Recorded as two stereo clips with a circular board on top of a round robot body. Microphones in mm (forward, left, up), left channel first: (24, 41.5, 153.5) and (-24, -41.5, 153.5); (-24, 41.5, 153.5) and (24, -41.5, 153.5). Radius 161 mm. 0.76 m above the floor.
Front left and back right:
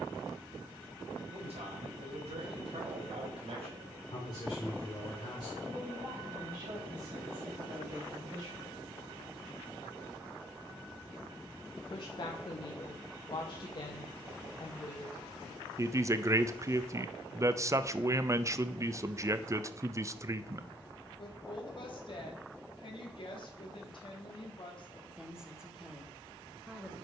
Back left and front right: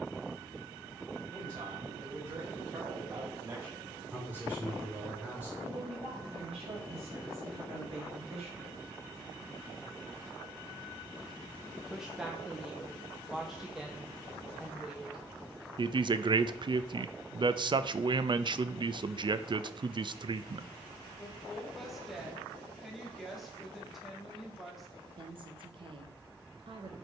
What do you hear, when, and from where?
1.3 s a man speaking: 105° right, 4 m
4.1 s a man speaking: 15° left, 3 m
5.6 s a woman speaking: 75° right, 5 m
11.8 s a woman speaking: 25° left, 1.0 m
15.8 s a woman speaking: 70° right, 0.6 m
21.2 s a woman speaking: 30° left, 2 m
25.2 s a woman speaking: 35° right, 1.4 m